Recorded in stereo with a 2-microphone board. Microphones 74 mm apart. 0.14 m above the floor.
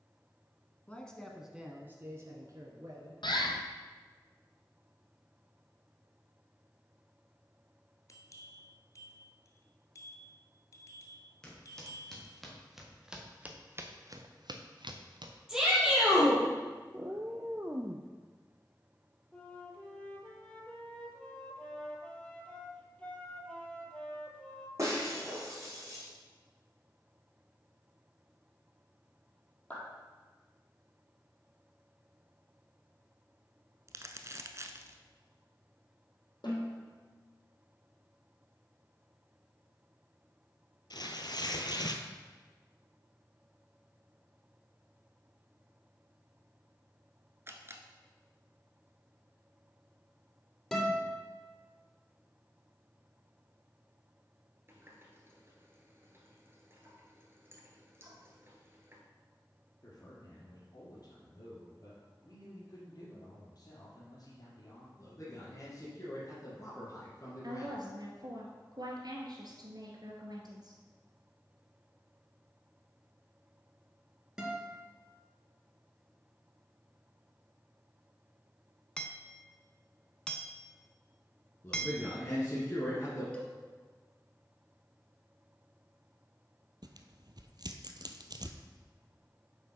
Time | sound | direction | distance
0.9 | a man speaking | 20° left (ahead or behind) | 1.1 m
3.2 | a bird | 85° left | 1.0 m
8.1 | a bell | 45° left (ahead or behind) | 1.1 m
11.4 | footsteps | 10° left (ahead or behind) | 3 m
15.5 | a shout | 5° right (ahead or behind) | 4 m
16.9 | a cat meowing | 30° right (ahead or behind) | 0.8 m
19.3 | a flute | 15° left (ahead or behind) | 1.2 m
24.8 | breaking glass | 40° right (ahead or behind) | 3 m
29.7 | a clap | 20° left (ahead or behind) | 4 m
33.9 | crumpling | 40° right (ahead or behind) | 0.7 m
36.4 | a snare drum | 75° left (ahead or behind) | 4 m
40.9 | tearing paper | 65° left (ahead or behind) | 0.8 m
47.5 | a camera shutter | 35° right (ahead or behind) | 0.9 m
50.7 | a guitar | 5° left (ahead or behind) | 3 m
54.7 | a running tap | 30° right (ahead or behind) | 1.6 m
59.8 | a man speaking | 55° left (ahead or behind) | 3 m
65.0 | a man speaking | 40° left (ahead or behind) | 2.5 m
67.4 | a woman speaking | 60° right (ahead or behind) | 2 m
74.4 | a guitar | 10° right (ahead or behind) | 2 m
79.0 | hammering | 10° left (ahead or behind) | 0.6 m
81.6 | a man speaking | 30° left (ahead or behind) | 1.9 m
83.3 | a cowbell | 15° left (ahead or behind) | 1.4 m
86.8 | tearing paper | 65° right (ahead or behind) | 0.7 m